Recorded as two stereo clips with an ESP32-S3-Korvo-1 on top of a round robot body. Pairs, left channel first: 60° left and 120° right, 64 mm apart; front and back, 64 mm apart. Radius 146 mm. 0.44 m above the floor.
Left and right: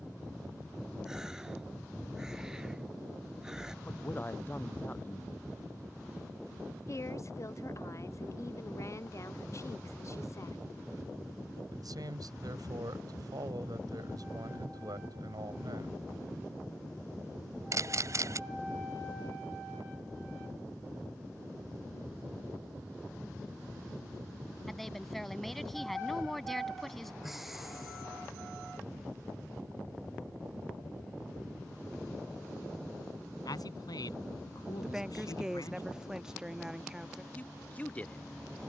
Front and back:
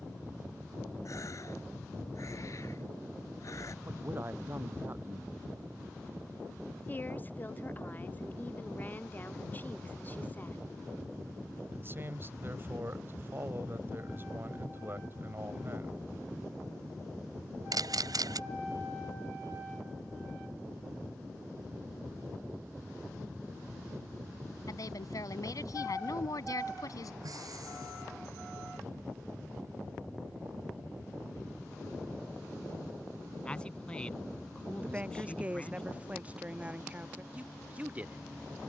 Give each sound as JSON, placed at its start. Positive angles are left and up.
{"t": 1.1, "sound": "a gasp", "azimuth_deg": -40}
{"t": 3.9, "sound": "a man speaking", "azimuth_deg": 120}
{"t": 6.9, "sound": "a woman speaking", "azimuth_deg": 50}
{"t": 11.7, "sound": "a man speaking", "azimuth_deg": -130}
{"t": 17.7, "sound": "a camera shutter", "azimuth_deg": -160}
{"t": 24.7, "sound": "a woman speaking", "azimuth_deg": -30}
{"t": 27.2, "sound": "breathing", "azimuth_deg": 150}
{"t": 33.5, "sound": "a man speaking", "azimuth_deg": 75}
{"t": 34.8, "sound": "a woman speaking", "azimuth_deg": 175}
{"t": 37.3, "sound": "a man speaking", "azimuth_deg": 120}